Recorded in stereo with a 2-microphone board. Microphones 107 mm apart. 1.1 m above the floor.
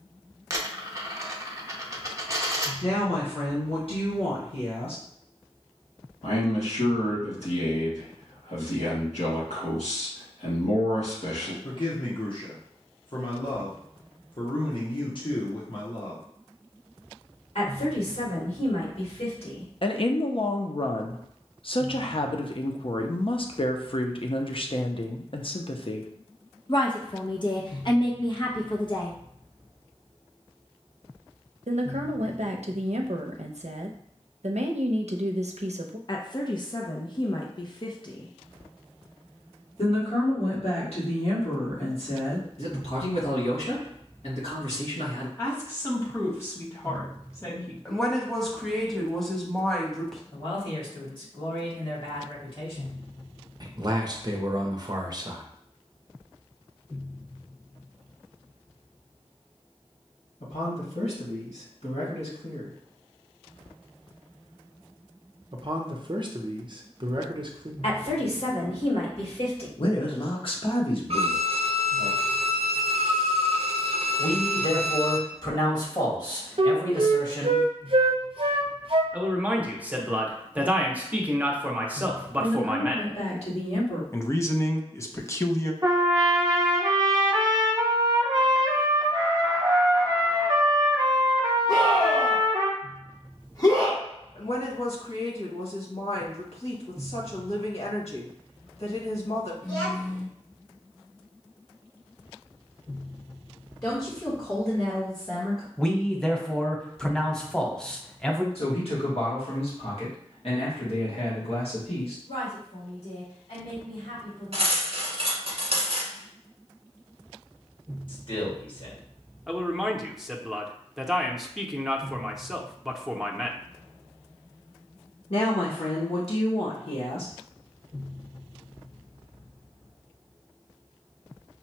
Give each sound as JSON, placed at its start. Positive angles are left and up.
{"t": 0.5, "sound": "a dropped coin", "side_deg": -25, "distance_m": 0.7}
{"t": 2.8, "sound": "a woman speaking", "side_deg": 55, "distance_m": 1.1}
{"t": 6.2, "sound": "a man speaking", "side_deg": 80, "distance_m": 2.0}
{"t": 11.6, "sound": "a man speaking", "side_deg": 45, "distance_m": 0.8}
{"t": 17.6, "sound": "a woman speaking", "side_deg": 60, "distance_m": 2.5}
{"t": 19.8, "sound": "a woman speaking", "side_deg": 50, "distance_m": 0.5}
{"t": 26.7, "sound": "a woman speaking", "side_deg": 45, "distance_m": 0.6}
{"t": 31.7, "sound": "a woman speaking", "side_deg": -80, "distance_m": 0.6}
{"t": 36.1, "sound": "a woman speaking", "side_deg": 45, "distance_m": 0.5}
{"t": 39.8, "sound": "a woman speaking", "side_deg": 60, "distance_m": 1.9}
{"t": 42.6, "sound": "a man speaking", "side_deg": 80, "distance_m": 2.5}
{"t": 45.4, "sound": "a woman speaking", "side_deg": 25, "distance_m": 1.5}
{"t": 47.9, "sound": "a woman speaking", "side_deg": 5, "distance_m": 1.1}
{"t": 50.3, "sound": "a man speaking", "side_deg": 50, "distance_m": 2.0}
{"t": 53.6, "sound": "a man speaking", "side_deg": -40, "distance_m": 0.7}
{"t": 60.4, "sound": "a man speaking", "side_deg": 75, "distance_m": 1.9}
{"t": 65.5, "sound": "a man speaking", "side_deg": -45, "distance_m": 0.7}
{"t": 67.8, "sound": "a woman speaking", "side_deg": 65, "distance_m": 1.7}
{"t": 69.8, "sound": "a man speaking", "side_deg": 55, "distance_m": 1.0}
{"t": 71.1, "sound": "a violin", "side_deg": -65, "distance_m": 0.6}
{"t": 74.2, "sound": "a man speaking", "side_deg": 40, "distance_m": 1.7}
{"t": 76.6, "sound": "a flute", "side_deg": -55, "distance_m": 0.5}
{"t": 79.1, "sound": "a man speaking", "side_deg": -15, "distance_m": 0.7}
{"t": 82.4, "sound": "a woman speaking", "side_deg": 65, "distance_m": 1.8}
{"t": 84.1, "sound": "a man speaking", "side_deg": 25, "distance_m": 0.6}
{"t": 85.8, "sound": "a trumpet", "side_deg": -35, "distance_m": 0.7}
{"t": 91.7, "sound": "a scream", "side_deg": 35, "distance_m": 1.3}
{"t": 94.3, "sound": "a woman speaking", "side_deg": 70, "distance_m": 1.5}
{"t": 99.6, "sound": "a child speaking", "side_deg": 40, "distance_m": 1.4}
{"t": 103.8, "sound": "a woman speaking", "side_deg": 35, "distance_m": 1.3}
{"t": 105.8, "sound": "a man speaking", "side_deg": 5, "distance_m": 0.9}
{"t": 108.5, "sound": "a man speaking", "side_deg": 60, "distance_m": 1.3}
{"t": 112.3, "sound": "a woman speaking", "side_deg": 60, "distance_m": 2.0}
{"t": 114.5, "sound": "cutlery clinking", "side_deg": -55, "distance_m": 1.2}
{"t": 118.1, "sound": "a man speaking", "side_deg": 50, "distance_m": 1.9}
{"t": 119.5, "sound": "a man speaking", "side_deg": -5, "distance_m": 0.6}
{"t": 125.3, "sound": "a woman speaking", "side_deg": 80, "distance_m": 0.8}